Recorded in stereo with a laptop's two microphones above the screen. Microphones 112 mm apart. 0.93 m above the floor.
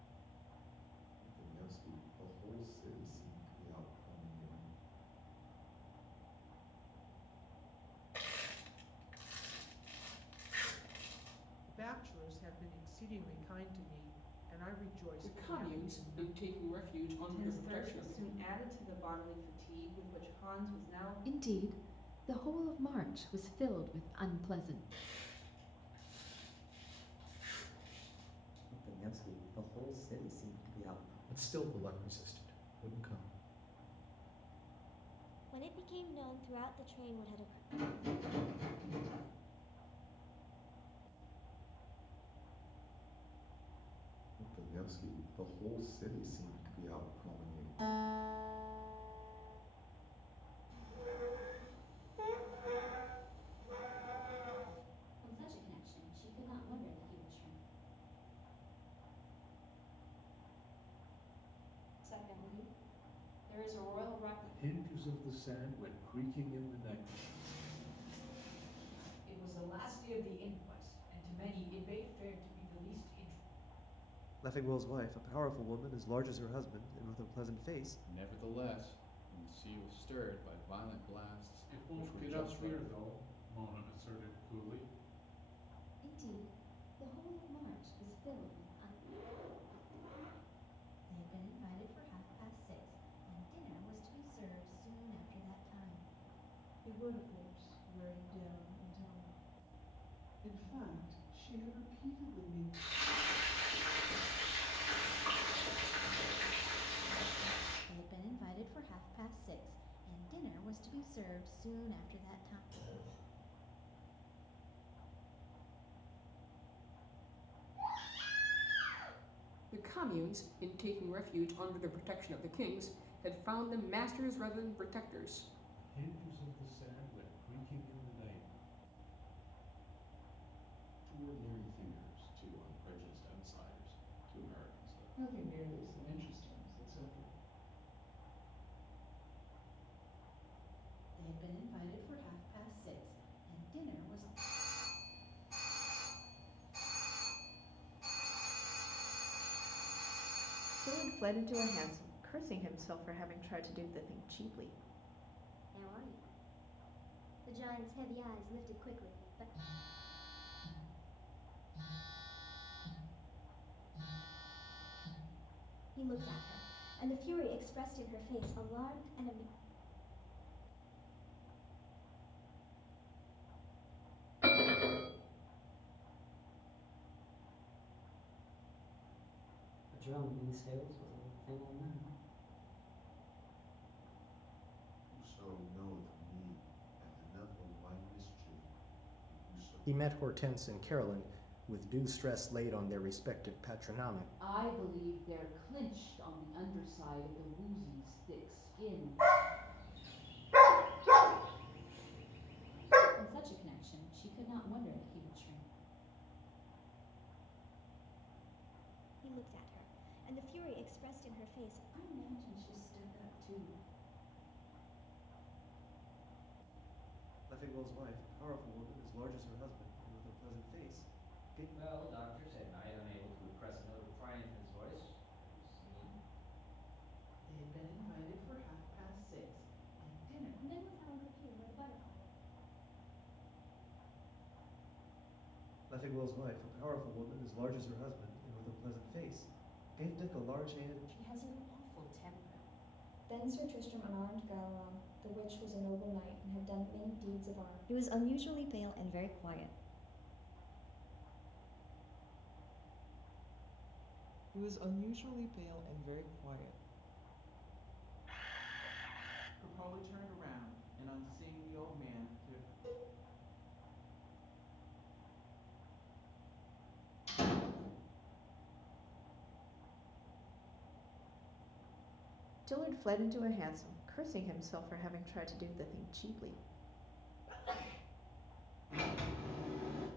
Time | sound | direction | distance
1.2 | a man speaking | 45° right (ahead or behind) | 5 m
8.1 | crushing | 15° left (ahead or behind) | 1.8 m
11.7 | a woman speaking | centre (ahead or behind) | 0.9 m
15.2 | a man speaking | 70° left (ahead or behind) | 1.6 m
17.2 | a woman speaking | 80° left | 2 m
21.2 | a woman speaking | centre (ahead or behind) | 0.7 m
24.9 | crushing | 55° right (ahead or behind) | 5 m
28.7 | a man speaking | 25° left (ahead or behind) | 1.2 m
31.3 | a man speaking | 15° right (ahead or behind) | 1.5 m
35.5 | a woman speaking | 60° left (ahead or behind) | 0.5 m
37.7 | a rattle | 30° right (ahead or behind) | 5 m
44.4 | a man speaking | 15° left (ahead or behind) | 1.5 m
47.8 | a guitar | 65° right (ahead or behind) | 1.6 m
50.7 | a squeak | 60° right (ahead or behind) | 1.3 m
55.2 | a woman speaking | 50° right (ahead or behind) | 4 m
62.0 | a woman speaking | 75° left (ahead or behind) | 2.5 m
64.4 | a man speaking | 35° left (ahead or behind) | 1.8 m
67.1 | footsteps | 25° right (ahead or behind) | 4 m
69.3 | a man speaking | 30° right (ahead or behind) | 4.5 m
74.4 | a man speaking | 30° left (ahead or behind) | 0.5 m
78.1 | a man speaking | 60° left (ahead or behind) | 1.1 m
81.7 | a man speaking | 25° right (ahead or behind) | 2.0 m
86.0 | a woman speaking | 65° left (ahead or behind) | 2.5 m
89.0 | a zipper | 65° right (ahead or behind) | 1.0 m
91.1 | a woman speaking | 35° left (ahead or behind) | 2 m
96.8 | a woman speaking | 60° left (ahead or behind) | 1.9 m
100.4 | a woman speaking | 10° right (ahead or behind) | 2.5 m
102.7 | frying | 25° right (ahead or behind) | 5 m
107.9 | a woman speaking | 35° left (ahead or behind) | 0.7 m
112.7 | a clunk | 40° right (ahead or behind) | 5 m
117.8 | a baby crying | 60° right (ahead or behind) | 4.5 m
119.7 | a man speaking | 25° right (ahead or behind) | 1.2 m
125.8 | a man speaking | 80° left | 3 m
131.1 | a man speaking | 45° right (ahead or behind) | 3 m
135.2 | a woman speaking | 55° right (ahead or behind) | 5 m
141.2 | a woman speaking | 45° left (ahead or behind) | 1.8 m
144.4 | a doorbell | centre (ahead or behind) | 2.5 m
150.8 | a woman speaking | 20° right (ahead or behind) | 0.7 m
155.7 | a woman speaking | 35° right (ahead or behind) | 0.9 m
159.5 | a phone buzzing | 30° right (ahead or behind) | 3.5 m
166.0 | a woman speaking | 40° left (ahead or behind) | 1.1 m
168.4 | a shout | 35° left (ahead or behind) | 0.9 m
174.4 | a bell | 20° right (ahead or behind) | 1.3 m
179.9 | a man speaking | 20° right (ahead or behind) | 2.5 m
185.1 | a man speaking | 40° right (ahead or behind) | 3.5 m
189.9 | a man speaking | 30° right (ahead or behind) | 0.6 m
194.4 | a woman speaking | 40° right (ahead or behind) | 1.1 m
199.2 | a dog barking | 25° right (ahead or behind) | 1.3 m
203.2 | a woman speaking | 65° left (ahead or behind) | 2 m
209.2 | a woman speaking | 75° left (ahead or behind) | 0.6 m
211.9 | a woman speaking | 35° right (ahead or behind) | 4 m
217.5 | a man speaking | 30° right (ahead or behind) | 1.0 m
221.8 | a man speaking | 15° right (ahead or behind) | 4.5 m
227.5 | a woman speaking | 15° right (ahead or behind) | 4 m
230.6 | a woman speaking | 55° left (ahead or behind) | 1.3 m
235.9 | a man speaking | 40° right (ahead or behind) | 1.4 m
241.1 | a woman speaking | 15° left (ahead or behind) | 2.5 m
243.3 | a woman speaking | 60° right (ahead or behind) | 1.6 m
247.9 | a woman speaking | 65° left (ahead or behind) | 0.7 m
254.5 | a woman speaking | 70° right (ahead or behind) | 0.5 m
258.3 | a camera shutter | 5° left (ahead or behind) | 0.7 m
259.6 | a woman speaking | 35° right (ahead or behind) | 1.1 m
262.8 | a cowbell | 30° right (ahead or behind) | 4 m
267.3 | a door slam | 65° left (ahead or behind) | 1.7 m
272.7 | a woman speaking | 30° right (ahead or behind) | 0.6 m
277.5 | a sneeze | 50° left (ahead or behind) | 1.6 m
278.9 | a sliding door | 20° right (ahead or behind) | 3 m